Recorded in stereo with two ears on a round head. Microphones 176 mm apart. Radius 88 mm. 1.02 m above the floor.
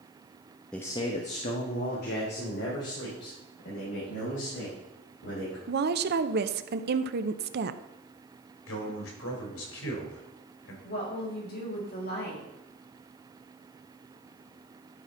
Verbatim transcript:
They say that Stonewall Jackson never sleeps, and they make no mistake when they... Why should I risk an imprudent step? Gulliver's brother was killed. And what will you do with the light?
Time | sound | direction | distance
0.7 | a man speaking | 5° left (ahead or behind) | 0.8 m
5.7 | a woman speaking | 55° right (ahead or behind) | 0.7 m
8.7 | a man speaking | 80° left | 4 m
10.8 | a woman speaking | 55° left (ahead or behind) | 4.5 m